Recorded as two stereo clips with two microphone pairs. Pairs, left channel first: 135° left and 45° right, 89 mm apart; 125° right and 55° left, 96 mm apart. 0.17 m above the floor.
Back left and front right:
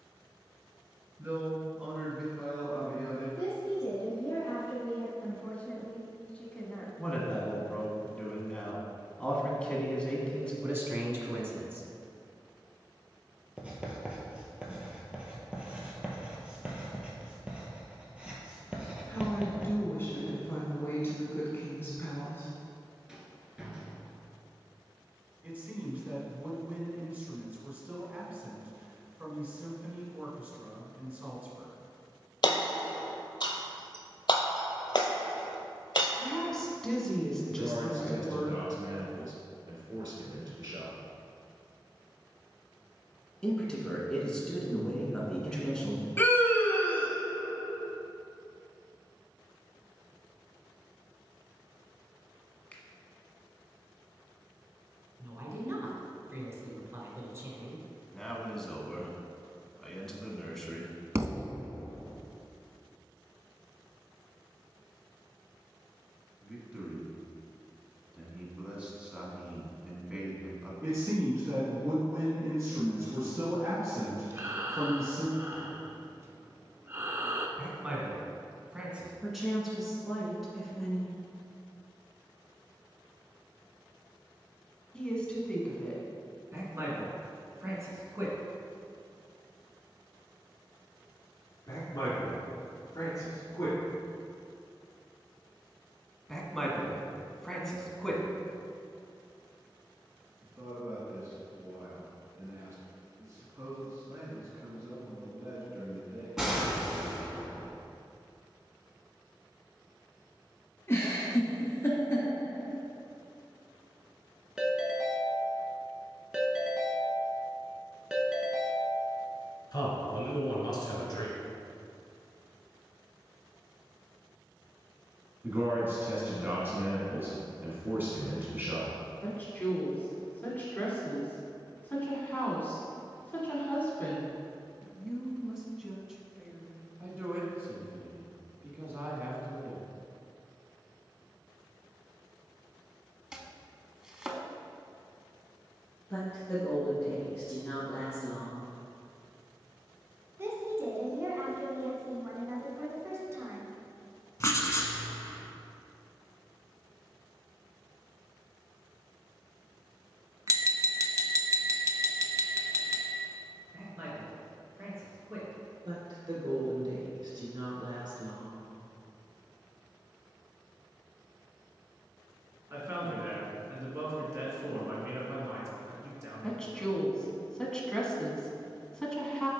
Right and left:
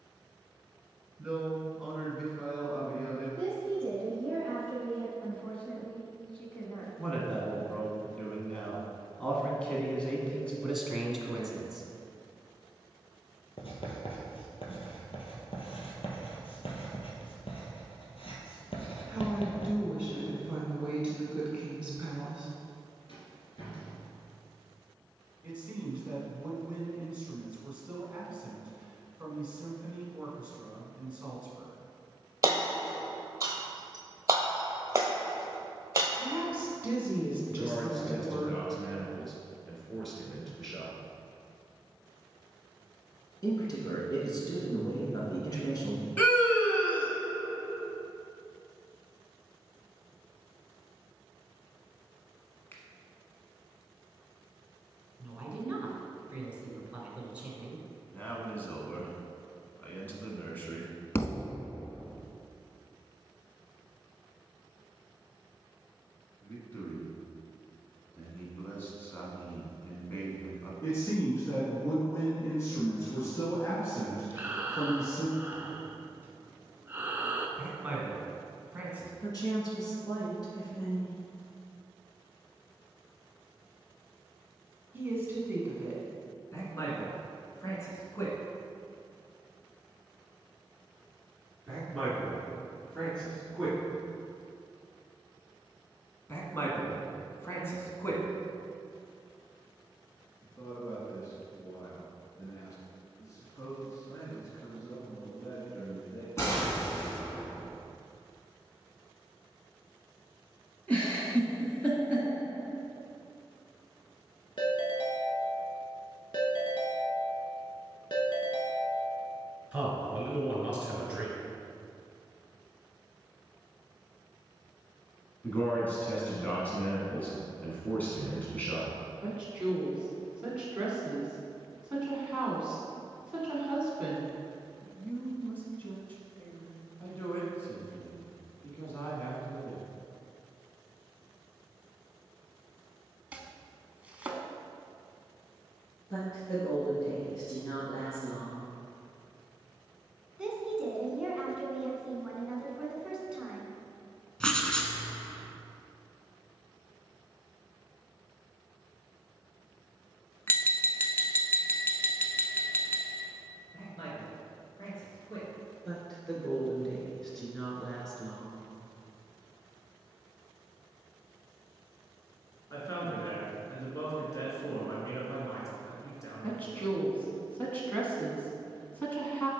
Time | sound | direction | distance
1.2 | a man speaking | 10° right | 1.8 m
3.4 | a woman speaking | 165° left | 1.9 m
5.2 | a woman speaking | 175° right | 1.1 m
7.0 | a man speaking | 175° right | 1.2 m
10.6 | a man speaking | 25° right | 1.1 m
13.6 | writing | 125° right | 1.2 m
19.1 | a woman speaking | 120° left | 1.2 m
23.1 | a rattle | 125° right | 1.6 m
25.4 | a man speaking | straight ahead | 1.3 m
32.4 | hammering | 115° left | 1.0 m
36.2 | a woman speaking | 60° left | 1.1 m
37.5 | a man speaking | 35° right | 2 m
43.4 | a man speaking | 145° right | 1.5 m
46.2 | a scream | straight behind | 1.3 m
52.7 | a finger snap | 165° right | 1.1 m
55.2 | a woman speaking | 10° right | 1.3 m
58.1 | a man speaking | 150° right | 1.0 m
61.1 | a thud | 80° right | 0.6 m
66.4 | a man speaking | 100° right | 1.4 m
70.8 | a man speaking | 80° right | 1.4 m
74.3 | breathing | straight ahead | 0.6 m
77.6 | a man speaking | 15° left | 1.4 m
79.2 | a woman speaking | 130° right | 1.5 m
84.9 | a woman speaking | 75° left | 1.2 m
86.5 | a man speaking | 85° right | 1.7 m
91.7 | a man speaking | 160° left | 1.9 m
96.3 | a man speaking | 145° right | 1.3 m
100.4 | a man speaking | 85° right | 2 m
106.4 | an explosion | 120° right | 1.8 m
110.9 | a giggle | 170° left | 1.7 m
114.6 | a ringtone | 125° right | 0.8 m
119.7 | a man speaking | 130° left | 1.9 m
125.4 | a man speaking | 75° right | 1.4 m
129.2 | a woman speaking | 115° left | 1.1 m
134.8 | a woman speaking | 115° right | 1.1 m
137.0 | a man speaking | 85° right | 1.2 m
143.3 | chopping | 25° left | 0.7 m
146.1 | a woman speaking | 170° right | 1.8 m
150.4 | a woman speaking | 15° right | 1.2 m
154.4 | writing | 160° left | 0.8 m
160.5 | tapping | 70° right | 0.6 m
163.7 | a man speaking | 100° right | 2.5 m
165.8 | a woman speaking | 40° right | 2.0 m
172.7 | a man speaking | 85° right | 2 m
176.4 | a woman speaking | 160° right | 1.1 m